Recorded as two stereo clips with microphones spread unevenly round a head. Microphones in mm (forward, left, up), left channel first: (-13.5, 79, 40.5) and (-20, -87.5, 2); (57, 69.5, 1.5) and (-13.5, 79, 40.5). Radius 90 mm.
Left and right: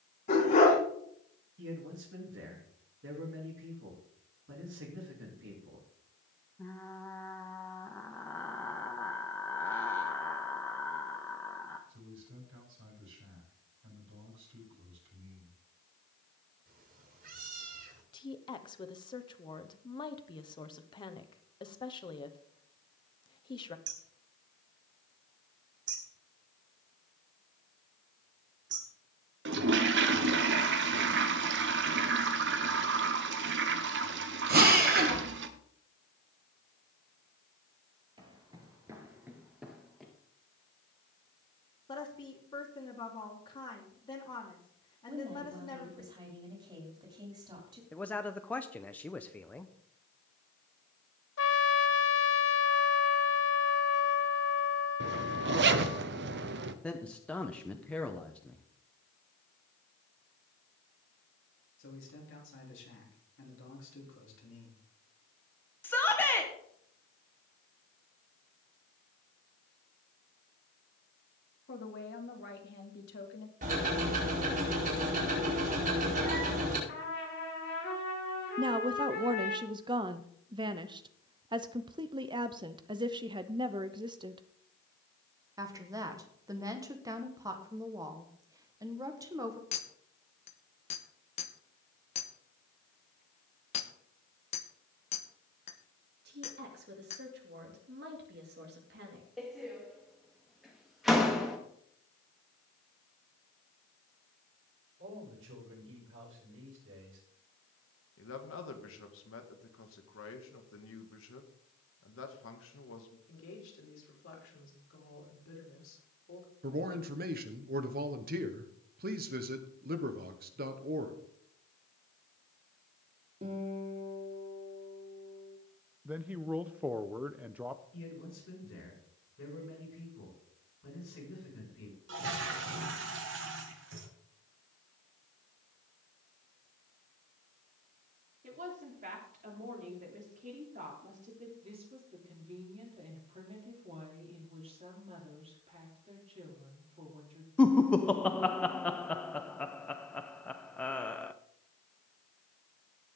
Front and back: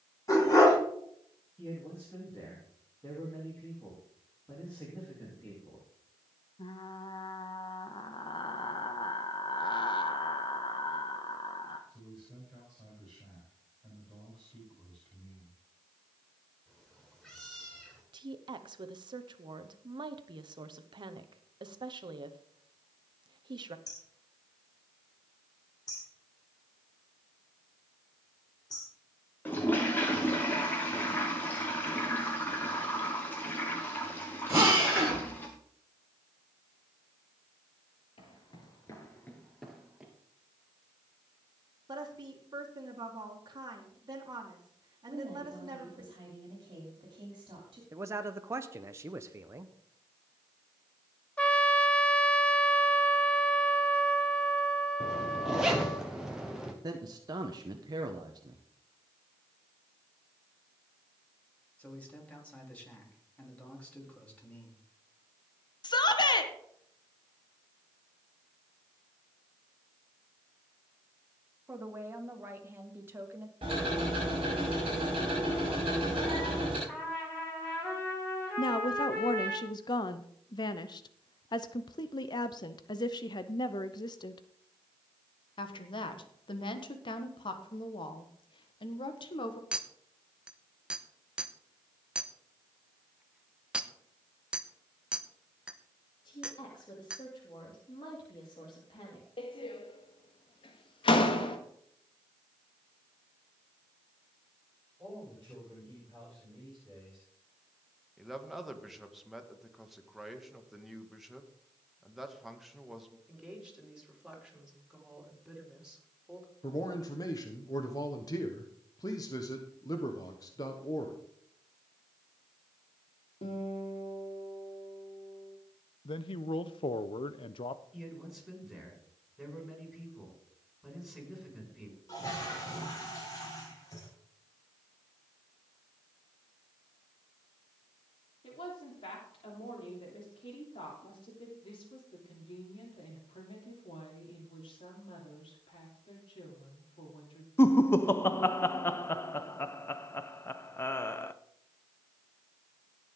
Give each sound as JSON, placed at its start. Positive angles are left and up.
{"t": 0.3, "sound": "a dog barking", "azimuth_deg": 40, "distance_m": 6.5}
{"t": 1.6, "sound": "a man speaking", "azimuth_deg": -90, "distance_m": 3.0}
{"t": 6.6, "sound": "frying", "azimuth_deg": 15, "distance_m": 1.3}
{"t": 11.9, "sound": "a man speaking", "azimuth_deg": -95, "distance_m": 7.0}
{"t": 16.7, "sound": "a cat meowing", "azimuth_deg": -125, "distance_m": 1.7}
{"t": 18.1, "sound": "a woman speaking", "azimuth_deg": 155, "distance_m": 1.0}
{"t": 23.9, "sound": "hammering", "azimuth_deg": -90, "distance_m": 1.6}
{"t": 29.4, "sound": "a toilet flushing", "azimuth_deg": -80, "distance_m": 1.0}
{"t": 34.5, "sound": "a drill", "azimuth_deg": -125, "distance_m": 2.5}
{"t": 38.2, "sound": "footsteps", "azimuth_deg": -20, "distance_m": 1.9}
{"t": 41.9, "sound": "a woman speaking", "azimuth_deg": 150, "distance_m": 1.7}
{"t": 45.1, "sound": "a woman speaking", "azimuth_deg": -155, "distance_m": 3.0}
{"t": 47.9, "sound": "a man speaking", "azimuth_deg": 160, "distance_m": 0.6}
{"t": 51.4, "sound": "a trumpet", "azimuth_deg": 60, "distance_m": 1.0}
{"t": 55.0, "sound": "a zipper", "azimuth_deg": -95, "distance_m": 0.8}
{"t": 56.8, "sound": "a man speaking", "azimuth_deg": 170, "distance_m": 0.9}
{"t": 61.8, "sound": "a man speaking", "azimuth_deg": 65, "distance_m": 4.0}
{"t": 65.8, "sound": "a shout", "azimuth_deg": 10, "distance_m": 1.3}
{"t": 71.7, "sound": "a woman speaking", "azimuth_deg": 115, "distance_m": 2.0}
{"t": 73.6, "sound": "ticking", "azimuth_deg": -130, "distance_m": 4.5}
{"t": 76.9, "sound": "a trumpet", "azimuth_deg": 65, "distance_m": 6.5}
{"t": 78.6, "sound": "a woman speaking", "azimuth_deg": -30, "distance_m": 0.7}
{"t": 85.6, "sound": "a woman speaking", "azimuth_deg": -20, "distance_m": 1.3}
{"t": 89.7, "sound": "a clink", "azimuth_deg": 120, "distance_m": 0.9}
{"t": 96.2, "sound": "a woman speaking", "azimuth_deg": -60, "distance_m": 2.5}
{"t": 99.4, "sound": "a door slam", "azimuth_deg": 5, "distance_m": 1.3}
{"t": 105.0, "sound": "a man speaking", "azimuth_deg": -95, "distance_m": 7.0}
{"t": 108.2, "sound": "a man speaking", "azimuth_deg": 85, "distance_m": 1.9}
{"t": 113.3, "sound": "a woman speaking", "azimuth_deg": 90, "distance_m": 4.0}
{"t": 116.6, "sound": "a man speaking", "azimuth_deg": -55, "distance_m": 1.2}
{"t": 123.4, "sound": "a guitar", "azimuth_deg": -35, "distance_m": 1.8}
{"t": 126.0, "sound": "a man speaking", "azimuth_deg": 0, "distance_m": 0.5}
{"t": 127.9, "sound": "a man speaking", "azimuth_deg": 90, "distance_m": 6.0}
{"t": 132.1, "sound": "a toilet flushing", "azimuth_deg": -75, "distance_m": 1.6}
{"t": 138.4, "sound": "a woman speaking", "azimuth_deg": -40, "distance_m": 3.0}
{"t": 141.6, "sound": "a woman speaking", "azimuth_deg": -30, "distance_m": 3.0}
{"t": 147.6, "sound": "laughter", "azimuth_deg": 85, "distance_m": 0.5}